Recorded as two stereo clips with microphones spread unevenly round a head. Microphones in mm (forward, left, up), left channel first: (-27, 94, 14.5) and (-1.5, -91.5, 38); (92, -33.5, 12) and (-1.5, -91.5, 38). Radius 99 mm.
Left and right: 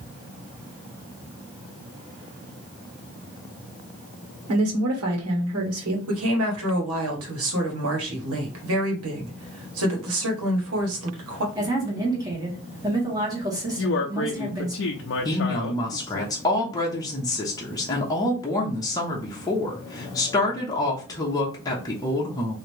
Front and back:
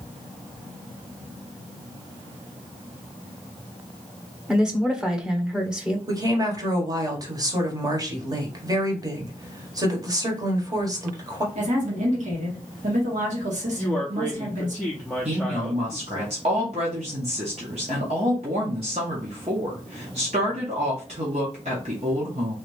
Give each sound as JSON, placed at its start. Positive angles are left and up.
{"t": 4.5, "sound": "a woman speaking", "azimuth_deg": -65, "distance_m": 1.3}
{"t": 6.1, "sound": "a woman speaking", "azimuth_deg": -90, "distance_m": 1.5}
{"t": 11.6, "sound": "a woman speaking", "azimuth_deg": -150, "distance_m": 1.8}
{"t": 13.8, "sound": "a woman speaking", "azimuth_deg": 125, "distance_m": 0.5}
{"t": 15.2, "sound": "a woman speaking", "azimuth_deg": 170, "distance_m": 0.9}